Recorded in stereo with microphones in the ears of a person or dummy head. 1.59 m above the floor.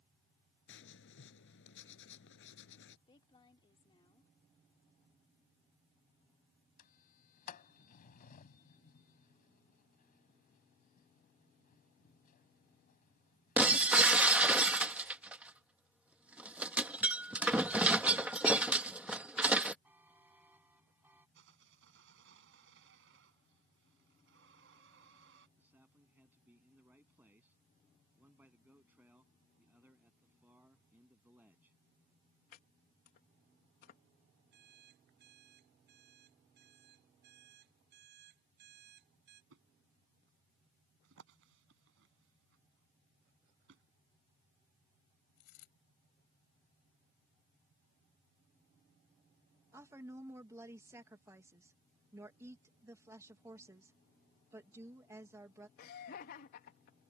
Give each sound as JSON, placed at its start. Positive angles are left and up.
{"t": 0.7, "sound": "writing", "side_deg": 75}
{"t": 3.1, "sound": "a woman speaking", "side_deg": 25}
{"t": 6.8, "sound": "a sliding door", "side_deg": 55}
{"t": 13.6, "sound": "breaking glass", "side_deg": -5}
{"t": 19.8, "sound": "a buzzer", "side_deg": -10}
{"t": 21.4, "sound": "sawing", "side_deg": -70}
{"t": 25.6, "sound": "a man speaking", "side_deg": -10}
{"t": 32.5, "sound": "chopping", "side_deg": 50}
{"t": 34.5, "sound": "an alarm clock", "side_deg": -60}
{"t": 39.5, "sound": "a thud", "side_deg": -75}
{"t": 45.4, "sound": "a dropped coin", "side_deg": 55}
{"t": 49.7, "sound": "a woman speaking", "side_deg": -15}
{"t": 55.8, "sound": "laughter", "side_deg": 55}